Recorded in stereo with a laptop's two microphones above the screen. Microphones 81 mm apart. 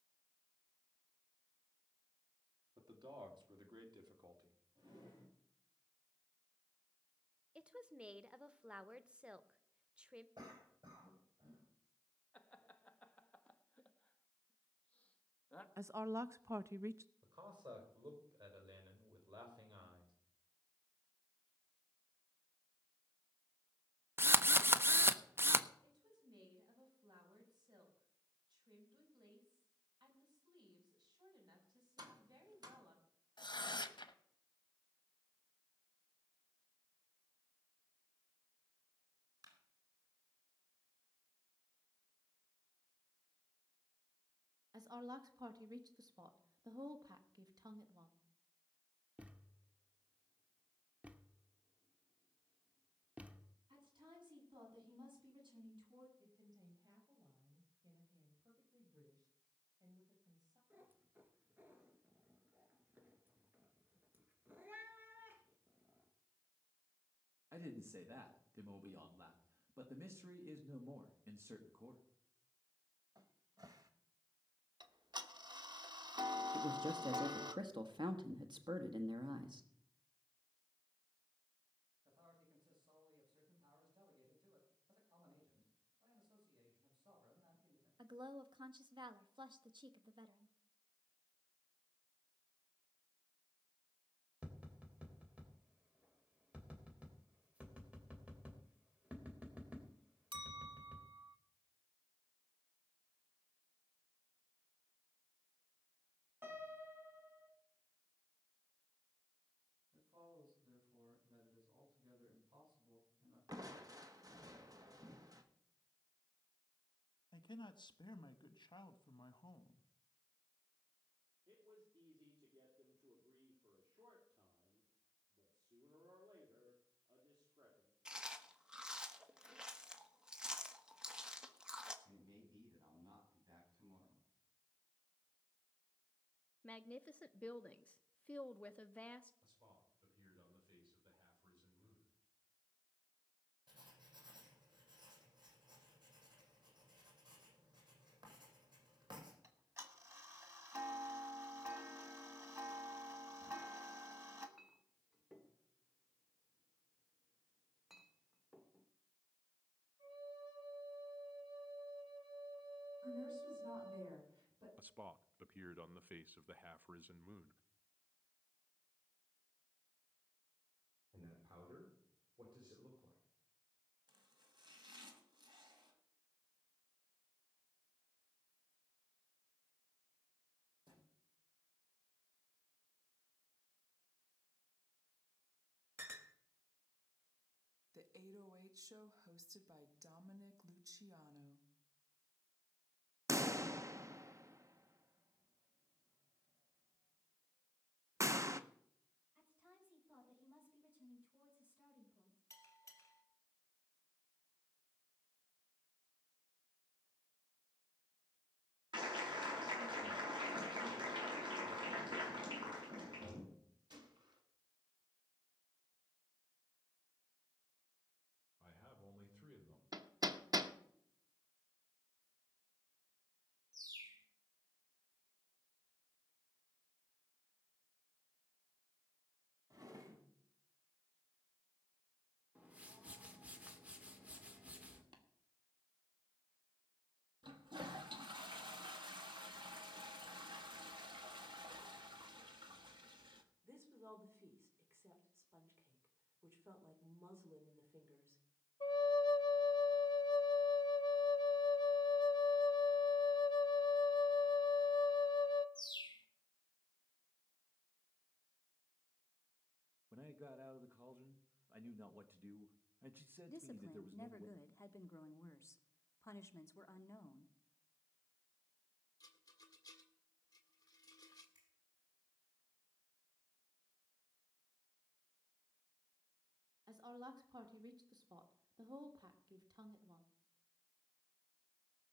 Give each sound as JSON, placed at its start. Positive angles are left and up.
{"t": 2.8, "sound": "a man speaking", "side_deg": -70, "distance_m": 3.0}
{"t": 4.8, "sound": "a drawer", "side_deg": -70, "distance_m": 9.0}
{"t": 7.5, "sound": "a woman speaking", "side_deg": -15, "distance_m": 0.6}
{"t": 10.4, "sound": "a cough", "side_deg": -70, "distance_m": 4.5}
{"t": 12.3, "sound": "laughter", "side_deg": 15, "distance_m": 1.3}
{"t": 15.8, "sound": "a woman speaking", "side_deg": -35, "distance_m": 0.5}
{"t": 17.2, "sound": "a man speaking", "side_deg": -75, "distance_m": 3.5}
{"t": 24.2, "sound": "a drill", "side_deg": -30, "distance_m": 0.7}
{"t": 25.8, "sound": "a woman speaking", "side_deg": -65, "distance_m": 5.5}
{"t": 32.0, "sound": "tapping", "side_deg": -60, "distance_m": 2.5}
{"t": 33.4, "sound": "tearing paper", "side_deg": 70, "distance_m": 1.0}
{"t": 39.4, "sound": "a clap", "side_deg": -55, "distance_m": 4.0}
{"t": 44.7, "sound": "a woman speaking", "side_deg": -55, "distance_m": 1.7}
{"t": 49.2, "sound": "a thud", "side_deg": -15, "distance_m": 0.6}
{"t": 53.7, "sound": "a woman speaking", "side_deg": -85, "distance_m": 8.0}
{"t": 56.2, "sound": "a woman speaking", "side_deg": -55, "distance_m": 4.5}
{"t": 60.7, "sound": "a cat meowing", "side_deg": -25, "distance_m": 2.5}
{"t": 67.5, "sound": "a man speaking", "side_deg": -35, "distance_m": 1.9}
{"t": 73.2, "sound": "a cupboard door", "side_deg": -55, "distance_m": 1.3}
{"t": 74.8, "sound": "ticking", "side_deg": -65, "distance_m": 1.0}
{"t": 76.5, "sound": "a man speaking", "side_deg": -70, "distance_m": 1.2}
{"t": 82.0, "sound": "a man speaking", "side_deg": -80, "distance_m": 5.0}
{"t": 88.0, "sound": "a woman speaking", "side_deg": -75, "distance_m": 1.1}
{"t": 94.4, "sound": "tapping", "side_deg": -15, "distance_m": 3.5}
{"t": 100.3, "sound": "a clink", "side_deg": -85, "distance_m": 1.3}
{"t": 106.4, "sound": "a piano", "side_deg": -30, "distance_m": 4.0}
{"t": 109.9, "sound": "a man speaking", "side_deg": -80, "distance_m": 8.5}
{"t": 113.5, "sound": "crushing", "side_deg": -50, "distance_m": 1.4}
{"t": 117.3, "sound": "a man speaking", "side_deg": 75, "distance_m": 1.0}
{"t": 121.5, "sound": "a man speaking", "side_deg": -75, "distance_m": 3.0}
{"t": 128.1, "sound": "chewing", "side_deg": -10, "distance_m": 1.6}
{"t": 132.1, "sound": "a man speaking", "side_deg": -70, "distance_m": 8.0}
{"t": 136.6, "sound": "a woman speaking", "side_deg": 15, "distance_m": 0.5}
{"t": 139.4, "sound": "a man speaking", "side_deg": -80, "distance_m": 6.5}
{"t": 143.7, "sound": "writing", "side_deg": -70, "distance_m": 7.0}
{"t": 149.4, "sound": "ticking", "side_deg": -35, "distance_m": 1.2}
{"t": 154.6, "sound": "a clink", "side_deg": -5, "distance_m": 1.7}
{"t": 160.0, "sound": "a flute", "side_deg": -85, "distance_m": 5.5}
{"t": 163.0, "sound": "a woman speaking", "side_deg": -80, "distance_m": 7.5}
{"t": 164.8, "sound": "a man speaking", "side_deg": -20, "distance_m": 0.5}
{"t": 171.1, "sound": "a man speaking", "side_deg": -80, "distance_m": 4.0}
{"t": 174.1, "sound": "chopping", "side_deg": -75, "distance_m": 2.5}
{"t": 180.9, "sound": "a thud", "side_deg": -80, "distance_m": 9.5}
{"t": 186.0, "sound": "a clink", "side_deg": -30, "distance_m": 0.9}
{"t": 187.9, "sound": "a woman speaking", "side_deg": -45, "distance_m": 1.6}
{"t": 193.3, "sound": "a pop", "side_deg": -40, "distance_m": 0.7}
{"t": 199.3, "sound": "a woman speaking", "side_deg": -20, "distance_m": 5.0}
{"t": 202.5, "sound": "a bell", "side_deg": 40, "distance_m": 2.0}
{"t": 208.9, "sound": "a clap", "side_deg": -85, "distance_m": 6.0}
{"t": 213.9, "sound": "a gunshot", "side_deg": -65, "distance_m": 1.9}
{"t": 218.6, "sound": "a man speaking", "side_deg": -10, "distance_m": 3.5}
{"t": 219.9, "sound": "hammering", "side_deg": -55, "distance_m": 0.8}
{"t": 223.7, "sound": "a bird", "side_deg": -50, "distance_m": 1.1}
{"t": 229.7, "sound": "a drawer", "side_deg": -50, "distance_m": 2.5}
{"t": 232.6, "sound": "a whoosh", "side_deg": -20, "distance_m": 2.5}
{"t": 235.1, "sound": "tapping", "side_deg": -85, "distance_m": 1.7}
{"t": 237.4, "sound": "a toilet flushing", "side_deg": -75, "distance_m": 1.4}
{"t": 243.6, "sound": "a woman speaking", "side_deg": -30, "distance_m": 3.5}
{"t": 248.8, "sound": "a flute", "side_deg": 70, "distance_m": 0.6}
{"t": 255.8, "sound": "a bird", "side_deg": 70, "distance_m": 1.3}
{"t": 260.1, "sound": "a man speaking", "side_deg": -25, "distance_m": 1.2}
{"t": 263.5, "sound": "a woman speaking", "side_deg": 35, "distance_m": 1.2}
{"t": 269.2, "sound": "a rattle", "side_deg": 50, "distance_m": 1.8}
{"t": 271.6, "sound": "a finger snap", "side_deg": -65, "distance_m": 6.0}
{"t": 276.9, "sound": "a woman speaking", "side_deg": -60, "distance_m": 1.1}